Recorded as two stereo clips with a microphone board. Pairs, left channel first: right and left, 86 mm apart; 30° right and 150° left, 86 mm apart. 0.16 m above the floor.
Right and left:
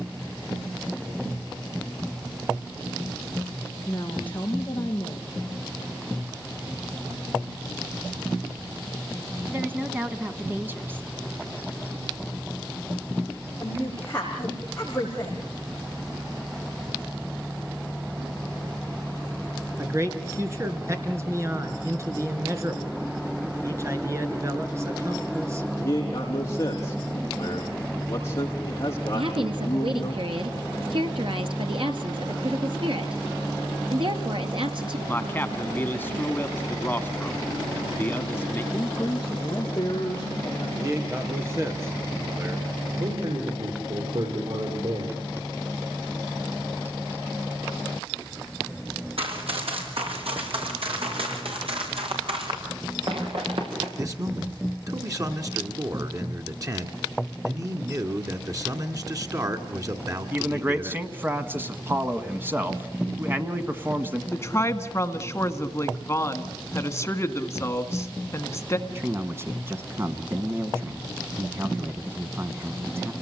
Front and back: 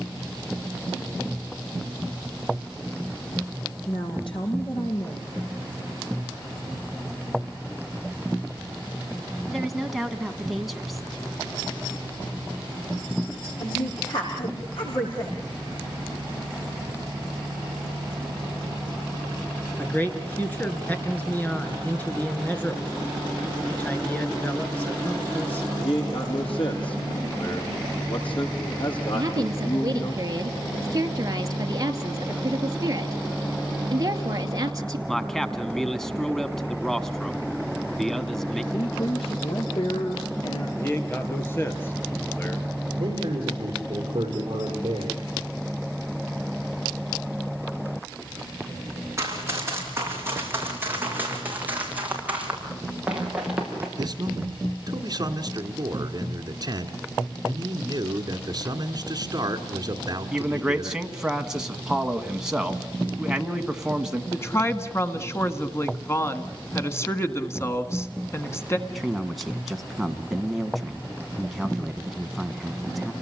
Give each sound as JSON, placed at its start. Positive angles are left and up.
{"t": 3.9, "sound": "a woman speaking", "azimuth_deg": -15, "distance_m": 7.0}
{"t": 9.5, "sound": "a woman speaking", "azimuth_deg": 60, "distance_m": 1.6}
{"t": 13.6, "sound": "a woman speaking", "azimuth_deg": -10, "distance_m": 7.0}
{"t": 19.8, "sound": "a man speaking", "azimuth_deg": 40, "distance_m": 3.0}
{"t": 25.8, "sound": "a man speaking", "azimuth_deg": -30, "distance_m": 6.0}
{"t": 29.1, "sound": "a woman speaking", "azimuth_deg": 105, "distance_m": 2.5}
{"t": 35.1, "sound": "a man speaking", "azimuth_deg": -105, "distance_m": 1.2}
{"t": 38.7, "sound": "a man speaking", "azimuth_deg": -20, "distance_m": 4.5}
{"t": 40.8, "sound": "a man speaking", "azimuth_deg": 35, "distance_m": 3.0}
{"t": 43.0, "sound": "a man speaking", "azimuth_deg": 105, "distance_m": 7.0}
{"t": 49.2, "sound": "running footsteps", "azimuth_deg": 90, "distance_m": 7.5}
{"t": 54.0, "sound": "a man speaking", "azimuth_deg": 130, "distance_m": 2.0}
{"t": 60.3, "sound": "a man speaking", "azimuth_deg": 80, "distance_m": 1.5}
{"t": 64.3, "sound": "a woman speaking", "azimuth_deg": -60, "distance_m": 1.5}
{"t": 68.9, "sound": "a man speaking", "azimuth_deg": 60, "distance_m": 1.3}